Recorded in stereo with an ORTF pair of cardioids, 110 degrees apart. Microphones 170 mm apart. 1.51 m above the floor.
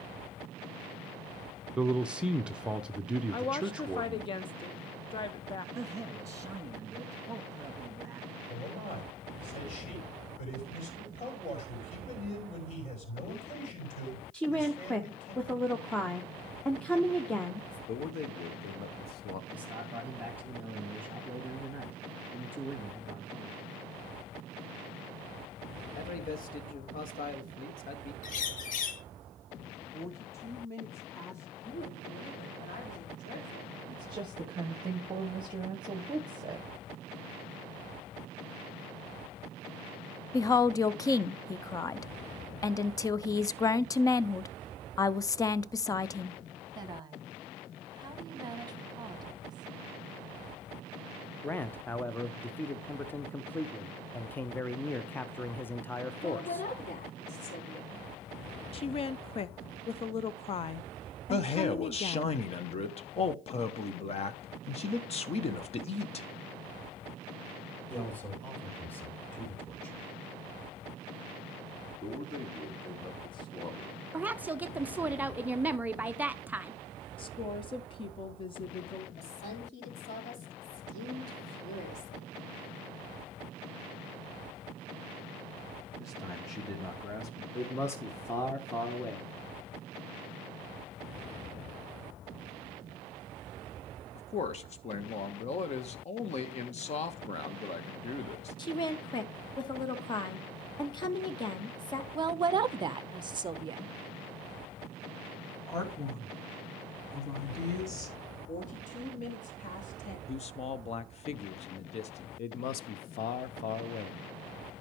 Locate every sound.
1.8 s a man speaking: 5° right, 0.7 m
3.3 s a woman speaking: 30° left, 0.8 m
5.8 s a man speaking: 20° right, 2.5 m
8.5 s a man speaking: 45° left, 5 m
14.3 s a woman speaking: 5° left, 0.9 m
17.9 s a man speaking: 65° left, 1.0 m
19.5 s a man speaking: 10° right, 2.5 m
25.9 s a man speaking: 55° left, 1.6 m
28.2 s a bird: 50° left, 0.8 m
29.9 s a woman speaking: 15° left, 1.4 m
31.6 s a woman speaking: 50° left, 3.5 m
33.9 s a woman speaking: 25° right, 1.1 m
40.3 s a woman speaking: 20° left, 0.5 m
46.8 s a woman speaking: 25° right, 1.4 m
51.4 s a man speaking: 10° left, 0.6 m
56.2 s a woman speaking: 45° left, 4.5 m
58.7 s a woman speaking: 35° left, 0.5 m
61.3 s a man speaking: 35° left, 1.2 m
67.9 s a man speaking: 15° left, 3.5 m
72.0 s a man speaking: 30° left, 2 m
74.1 s a woman speaking: 10° right, 0.6 m
77.2 s a woman speaking: 30° left, 1.3 m
79.2 s a woman speaking: 40° left, 4 m
86.0 s a man speaking: 20° left, 1.9 m
87.5 s a man speaking: 15° left, 1.6 m
94.2 s a man speaking: 40° left, 1.3 m
98.6 s a woman speaking: 25° left, 1.4 m
102.2 s a woman speaking: 25° right, 0.6 m
105.7 s a man speaking: 20° left, 3 m
108.5 s a woman speaking: 50° left, 3 m
110.3 s a man speaking: 40° left, 0.7 m
112.4 s a man speaking: 65° left, 0.8 m